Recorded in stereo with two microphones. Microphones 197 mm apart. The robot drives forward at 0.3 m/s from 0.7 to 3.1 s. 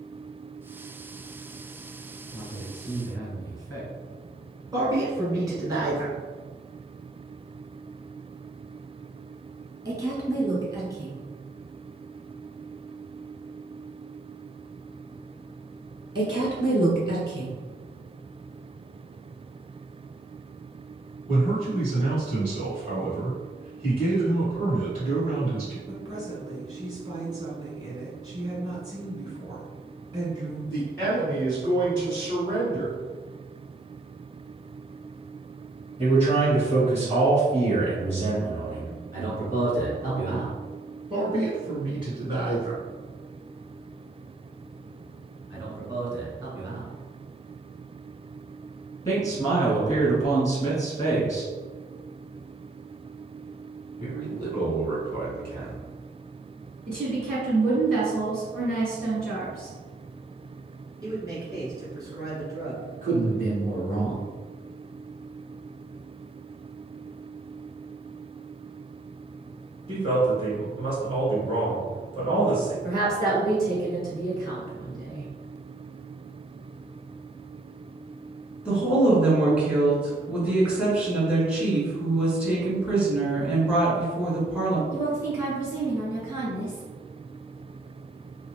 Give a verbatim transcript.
Not that it seems to have any effect. Far be it from me to deny them. A cat may look at a king. A cat may look at a king. When Hercules announced himself, however, he gave him a permit to go round his kingdom. But presently she spied something in it she had not seen before. Andrew, the enemy is going to surrender. They were trying to focus all fear and resentment on him. I don't propose to help you out. Far be it from me to deny them. I don't propose to help you out. Faint smile appeared upon Smith's face. Very little, replied the cat. It should be kept in wooden vessels or nice stone jars. He would make haste to prescribe a drug. Couldn't have been more wrong. He felt that they must all be wrong, but all the same. Perhaps that will be taken into the account one day. The whole of them were killed, with the exception of their chief, who was taken prisoner and brought before the parliament. You won't think I'm presuming on your kindness.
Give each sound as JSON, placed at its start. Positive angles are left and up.
{"t": 2.3, "sound": "a man speaking", "side_deg": 15, "distance_m": 1.0}
{"t": 4.7, "sound": "a man speaking", "side_deg": -20, "distance_m": 1.1}
{"t": 9.8, "sound": "a woman speaking", "side_deg": -15, "distance_m": 1.3}
{"t": 16.1, "sound": "a woman speaking", "side_deg": -25, "distance_m": 1.2}
{"t": 21.3, "sound": "a man speaking", "side_deg": -30, "distance_m": 1.9}
{"t": 25.9, "sound": "a woman speaking", "side_deg": -20, "distance_m": 1.2}
{"t": 30.7, "sound": "a man speaking", "side_deg": 10, "distance_m": 1.4}
{"t": 36.0, "sound": "a man speaking", "side_deg": -35, "distance_m": 1.7}
{"t": 39.1, "sound": "a man speaking", "side_deg": -45, "distance_m": 1.6}
{"t": 41.1, "sound": "a man speaking", "side_deg": -25, "distance_m": 1.7}
{"t": 45.5, "sound": "a man speaking", "side_deg": -15, "distance_m": 1.2}
{"t": 49.0, "sound": "a man speaking", "side_deg": 20, "distance_m": 1.4}
{"t": 54.0, "sound": "a man speaking", "side_deg": -25, "distance_m": 1.3}
{"t": 56.9, "sound": "a woman speaking", "side_deg": 5, "distance_m": 1.8}
{"t": 61.0, "sound": "a man speaking", "side_deg": -20, "distance_m": 1.6}
{"t": 63.0, "sound": "a man speaking", "side_deg": -45, "distance_m": 1.9}
{"t": 69.9, "sound": "a man speaking", "side_deg": -30, "distance_m": 2.0}
{"t": 72.8, "sound": "a woman speaking", "side_deg": 20, "distance_m": 1.5}
{"t": 78.7, "sound": "a woman speaking", "side_deg": -5, "distance_m": 1.4}
{"t": 84.9, "sound": "a woman speaking", "side_deg": -10, "distance_m": 1.7}